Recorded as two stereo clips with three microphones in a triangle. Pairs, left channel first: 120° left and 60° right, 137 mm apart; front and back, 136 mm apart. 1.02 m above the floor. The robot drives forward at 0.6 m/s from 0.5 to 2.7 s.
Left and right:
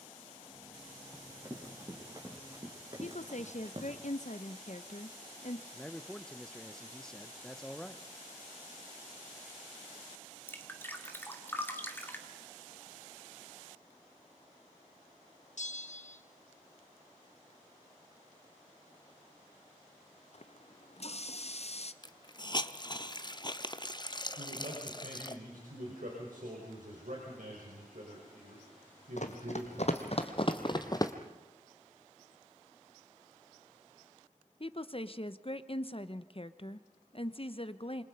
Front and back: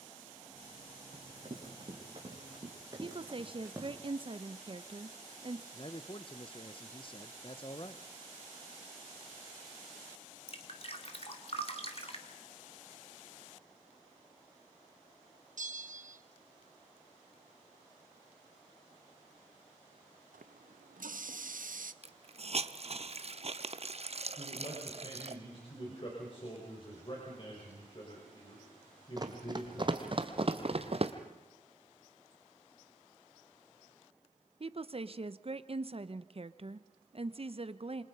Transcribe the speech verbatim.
People say she has great insight into character, and... And I reported to Mister Anson. He said, that's all right. We would like to pay these two intrepid soldiers as recognizing each other in the People say she has great insight into character and sees at a glance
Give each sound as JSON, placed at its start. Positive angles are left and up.
{"t": 1.1, "sound": "running footsteps", "azimuth_deg": -130, "distance_m": 6.0}
{"t": 3.0, "sound": "a woman speaking", "azimuth_deg": 135, "distance_m": 0.8}
{"t": 5.7, "sound": "a man speaking", "azimuth_deg": 35, "distance_m": 0.6}
{"t": 10.5, "sound": "dripping", "azimuth_deg": 45, "distance_m": 2.0}
{"t": 15.6, "sound": "a bell", "azimuth_deg": 155, "distance_m": 0.9}
{"t": 20.3, "sound": "a running tap", "azimuth_deg": 165, "distance_m": 0.7}
{"t": 22.0, "sound": "a hiss", "azimuth_deg": 170, "distance_m": 0.7}
{"t": 24.4, "sound": "a man speaking", "azimuth_deg": -50, "distance_m": 5.0}
{"t": 29.2, "sound": "running footsteps", "azimuth_deg": 125, "distance_m": 1.9}
{"t": 34.6, "sound": "a woman speaking", "azimuth_deg": 150, "distance_m": 0.9}